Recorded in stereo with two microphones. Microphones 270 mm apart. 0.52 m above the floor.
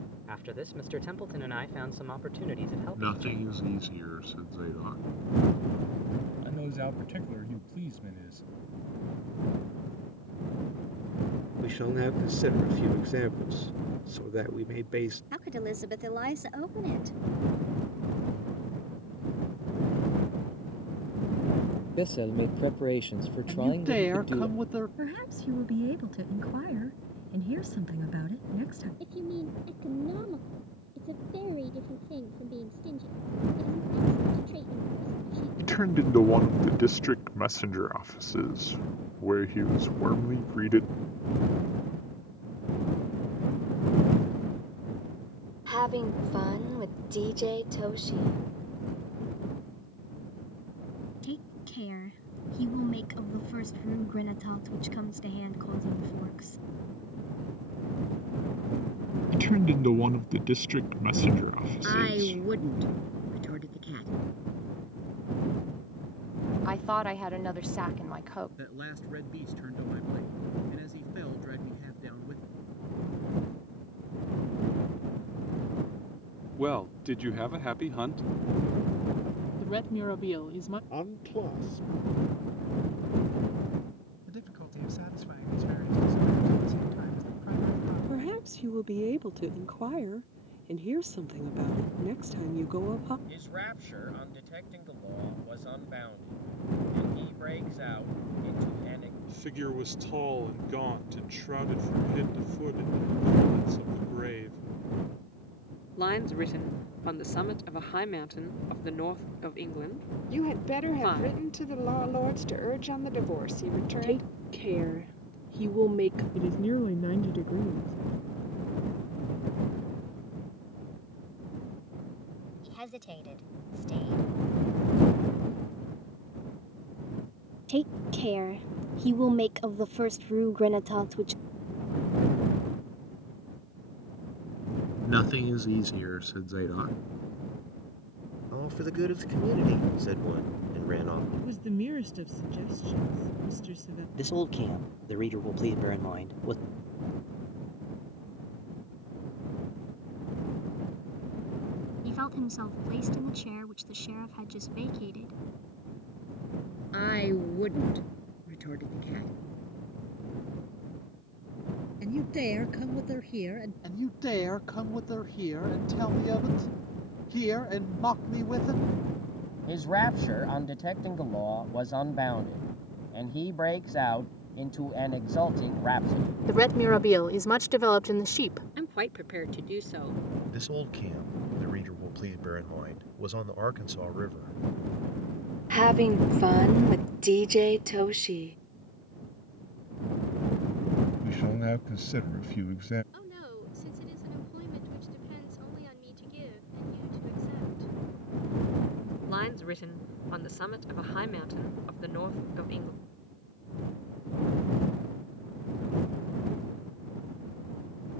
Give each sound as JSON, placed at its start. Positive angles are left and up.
{"t": 0.3, "sound": "a man speaking", "side_deg": -5}
{"t": 3.0, "sound": "a man speaking", "side_deg": -70}
{"t": 6.4, "sound": "a man speaking", "side_deg": -35}
{"t": 11.6, "sound": "a man speaking", "side_deg": -50}
{"t": 15.3, "sound": "a woman speaking", "side_deg": -35}
{"t": 21.9, "sound": "a man speaking", "side_deg": 20}
{"t": 23.5, "sound": "a man speaking", "side_deg": -5}
{"t": 25.0, "sound": "a woman speaking", "side_deg": -60}
{"t": 29.0, "sound": "a woman speaking", "side_deg": -20}
{"t": 35.6, "sound": "a man speaking", "side_deg": 10}
{"t": 45.7, "sound": "a woman speaking", "side_deg": -15}
{"t": 51.2, "sound": "a woman speaking", "side_deg": 45}
{"t": 59.3, "sound": "a man speaking", "side_deg": -30}
{"t": 61.8, "sound": "a woman speaking", "side_deg": -45}
{"t": 66.7, "sound": "a woman speaking", "side_deg": -5}
{"t": 68.6, "sound": "a man speaking", "side_deg": -60}
{"t": 76.6, "sound": "a man speaking", "side_deg": -5}
{"t": 79.6, "sound": "a woman speaking", "side_deg": 20}
{"t": 80.9, "sound": "a man speaking", "side_deg": 25}
{"t": 84.3, "sound": "a man speaking", "side_deg": -70}
{"t": 88.1, "sound": "a woman speaking", "side_deg": -25}
{"t": 93.3, "sound": "a man speaking", "side_deg": -45}
{"t": 99.3, "sound": "a man speaking", "side_deg": -40}
{"t": 106.0, "sound": "a woman speaking", "side_deg": 35}
{"t": 110.3, "sound": "a woman speaking", "side_deg": 25}
{"t": 114.0, "sound": "a woman speaking", "side_deg": -35}
{"t": 116.3, "sound": "a woman speaking", "side_deg": 25}
{"t": 122.6, "sound": "a woman speaking", "side_deg": 0}
{"t": 127.7, "sound": "a woman speaking", "side_deg": -25}
{"t": 135.1, "sound": "a man speaking", "side_deg": 55}
{"t": 138.5, "sound": "a man speaking", "side_deg": -55}
{"t": 141.3, "sound": "a woman speaking", "side_deg": -25}
{"t": 144.2, "sound": "a man speaking", "side_deg": 25}
{"t": 152.0, "sound": "a woman speaking", "side_deg": -75}
{"t": 156.9, "sound": "a woman speaking", "side_deg": 35}
{"t": 162.0, "sound": "a man speaking", "side_deg": -35}
{"t": 163.8, "sound": "a man speaking", "side_deg": 15}
{"t": 169.7, "sound": "a man speaking", "side_deg": 15}
{"t": 176.5, "sound": "a woman speaking", "side_deg": 10}
{"t": 178.8, "sound": "a woman speaking", "side_deg": -45}
{"t": 180.5, "sound": "a man speaking", "side_deg": -55}
{"t": 185.7, "sound": "a woman speaking", "side_deg": -30}
{"t": 191.2, "sound": "a man speaking", "side_deg": 40}
{"t": 193.1, "sound": "a woman speaking", "side_deg": -55}
{"t": 199.3, "sound": "a woman speaking", "side_deg": 60}